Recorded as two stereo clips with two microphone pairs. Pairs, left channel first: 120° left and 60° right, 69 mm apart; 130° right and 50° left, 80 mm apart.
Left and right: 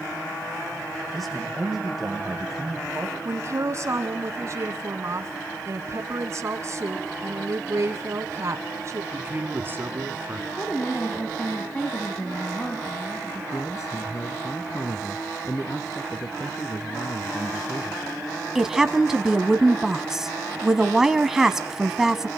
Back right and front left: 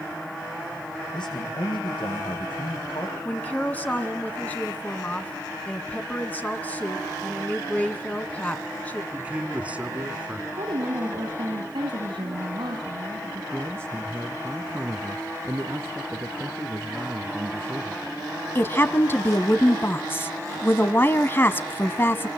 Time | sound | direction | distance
1.1 | a man speaking | 150° right | 8.5 m
3.2 | a woman speaking | 65° right | 1.7 m
9.1 | a man speaking | 15° right | 2.5 m
10.5 | a woman speaking | 55° left | 4.5 m
13.5 | a man speaking | 100° left | 1.9 m
18.6 | a woman speaking | 135° right | 1.1 m